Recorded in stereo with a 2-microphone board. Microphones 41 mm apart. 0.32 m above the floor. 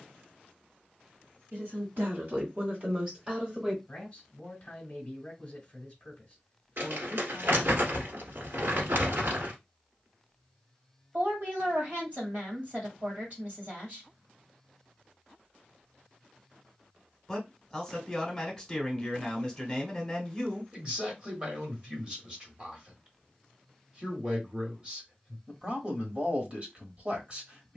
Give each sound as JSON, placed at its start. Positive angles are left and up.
{"t": 1.5, "sound": "a woman speaking", "side_deg": -60, "distance_m": 1.7}
{"t": 3.9, "sound": "a man speaking", "side_deg": 20, "distance_m": 1.2}
{"t": 6.8, "sound": "crumpling", "side_deg": -65, "distance_m": 1.3}
{"t": 11.1, "sound": "a woman speaking", "side_deg": -45, "distance_m": 1.9}
{"t": 17.3, "sound": "a man speaking", "side_deg": 15, "distance_m": 1.3}
{"t": 20.7, "sound": "a man speaking", "side_deg": -25, "distance_m": 1.5}
{"t": 25.5, "sound": "a man speaking", "side_deg": -35, "distance_m": 1.5}